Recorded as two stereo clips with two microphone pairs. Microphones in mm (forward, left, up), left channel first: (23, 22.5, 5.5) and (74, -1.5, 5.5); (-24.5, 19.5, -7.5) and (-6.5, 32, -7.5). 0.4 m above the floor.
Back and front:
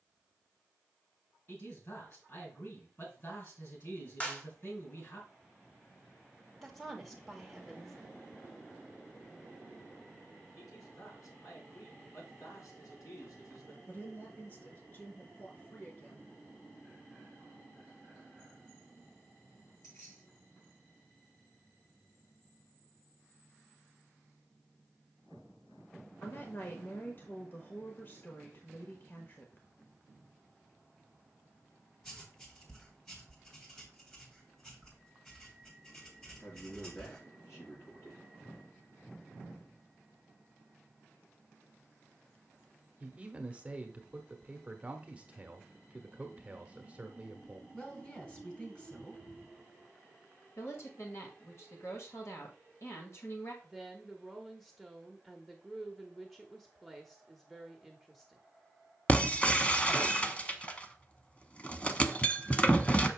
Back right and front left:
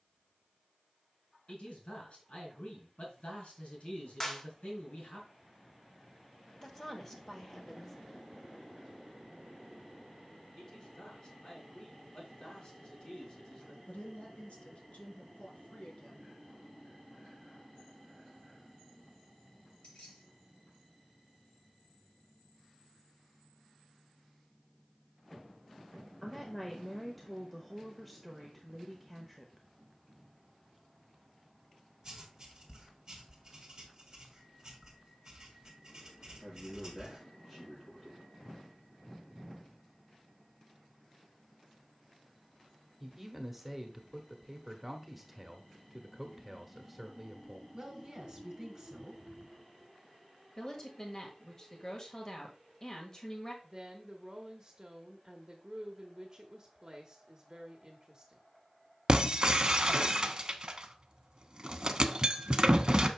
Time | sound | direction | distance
1.5 | a man speaking | 170° right | 3.5 m
4.2 | a clap | 175° right | 1.2 m
6.6 | a woman speaking | 120° right | 1.3 m
10.6 | a man speaking | 160° left | 4.5 m
13.9 | a woman speaking | 160° right | 3 m
19.8 | keys jangling | 165° left | 5 m
26.2 | a woman speaking | 125° left | 1.0 m
32.0 | writing | 80° left | 2 m
36.4 | a man speaking | 135° left | 4 m
43.0 | a man speaking | 45° right | 1.1 m
47.7 | a woman speaking | 95° left | 2.5 m
50.6 | a woman speaking | 150° left | 1.5 m
53.6 | a woman speaking | 65° left | 0.9 m
59.1 | breaking glass | 85° left | 0.7 m